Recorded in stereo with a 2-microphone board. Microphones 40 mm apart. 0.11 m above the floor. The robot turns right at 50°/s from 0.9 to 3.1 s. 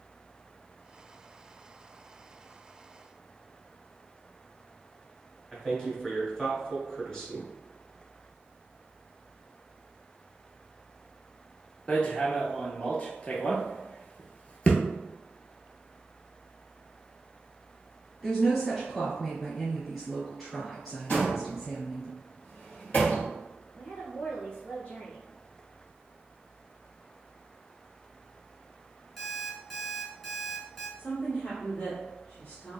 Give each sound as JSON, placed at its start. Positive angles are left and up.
{"t": 5.5, "sound": "a man speaking", "side_deg": 15, "distance_m": 1.3}
{"t": 11.9, "sound": "hammering", "side_deg": 25, "distance_m": 0.7}
{"t": 18.2, "sound": "a woman speaking", "side_deg": 5, "distance_m": 1.3}
{"t": 21.1, "sound": "a door slam", "side_deg": 50, "distance_m": 1.8}
{"t": 23.7, "sound": "a woman speaking", "side_deg": 35, "distance_m": 1.6}
{"t": 29.2, "sound": "an alarm clock", "side_deg": 0, "distance_m": 1.0}
{"t": 31.0, "sound": "a woman speaking", "side_deg": 35, "distance_m": 1.3}